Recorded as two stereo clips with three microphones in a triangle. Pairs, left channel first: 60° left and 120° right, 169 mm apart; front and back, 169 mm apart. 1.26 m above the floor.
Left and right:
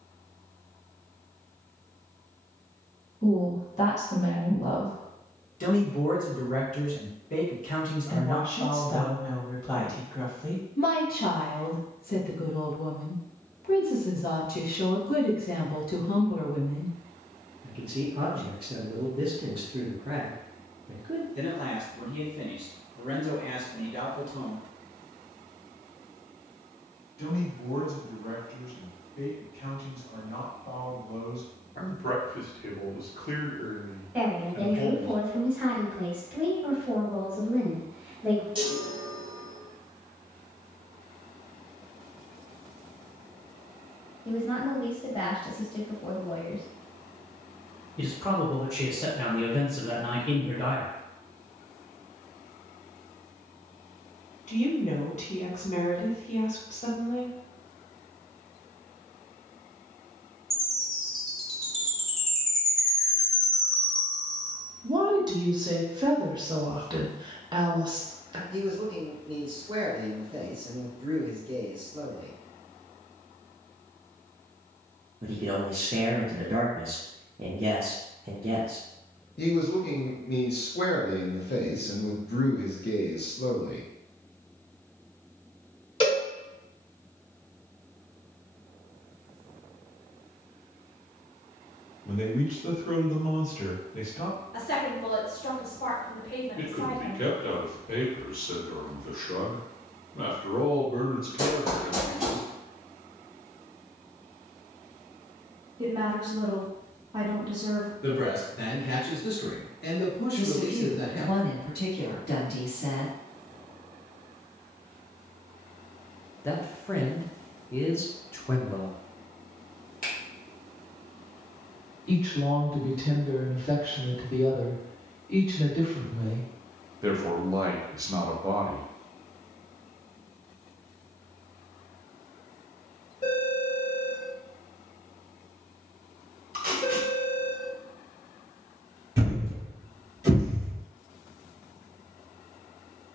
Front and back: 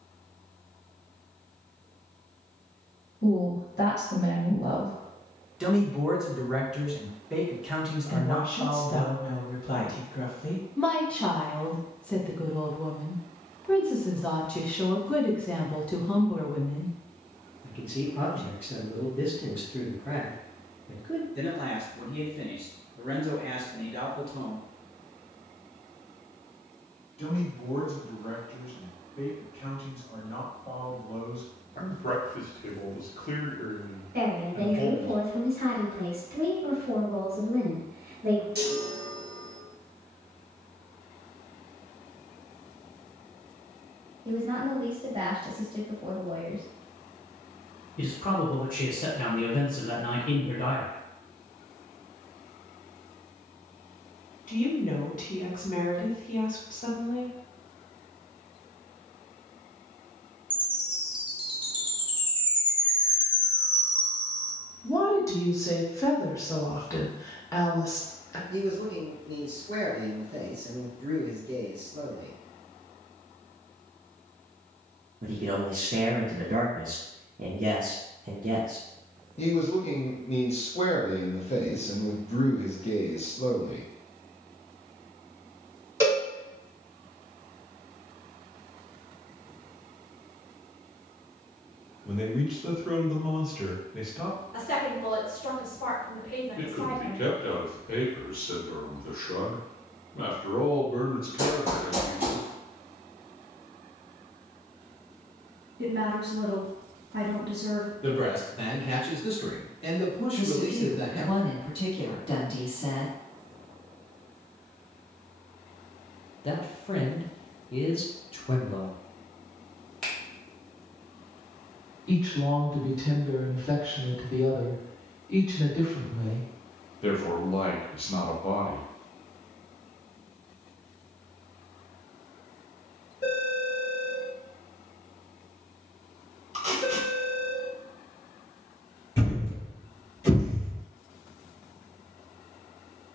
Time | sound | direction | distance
3.2 | a woman speaking | 10° left | 1.1 m
5.6 | a man speaking | 95° left | 0.8 m
8.1 | a woman speaking | straight ahead | 0.9 m
10.8 | a woman speaking | 85° left | 0.7 m
17.6 | a man speaking | 75° right | 0.6 m
21.4 | a man speaking | 15° left | 1.2 m
27.2 | a man speaking | 50° left | 1.3 m
31.8 | a man speaking | 35° left | 1.0 m
34.1 | a woman speaking | 160° left | 1.1 m
38.5 | a chime | 175° right | 0.8 m
44.2 | a woman speaking | 120° left | 1.0 m
48.0 | a man speaking | 5° right | 0.7 m
54.5 | a woman speaking | 25° left | 0.8 m
60.5 | a chime | 145° left | 0.6 m
64.8 | a woman speaking | 65° right | 0.7 m
68.5 | a man speaking | straight behind | 1.0 m
75.2 | a man speaking | 165° right | 0.5 m
79.4 | a man speaking | 55° left | 0.7 m
86.0 | a cowbell | 110° left | 1.1 m
92.0 | a man speaking | 90° left | 1.0 m
94.5 | a woman speaking | 35° left | 1.2 m
96.6 | a man speaking | 30° left | 1.1 m
101.4 | running footsteps | 30° left | 1.4 m
105.8 | a woman speaking | 175° left | 1.1 m
108.0 | a man speaking | 55° left | 1.0 m
110.3 | a woman speaking | 60° left | 1.3 m
116.4 | a man speaking | 5° right | 0.5 m
120.0 | a finger snap | 90° left | 1.1 m
122.1 | a woman speaking | 70° left | 1.4 m
127.0 | a man speaking | 50° right | 0.6 m
133.2 | a phone ringing | 30° left | 1.3 m
136.5 | tape being pulled | 135° right | 0.6 m
139.2 | a thud | 65° right | 1.0 m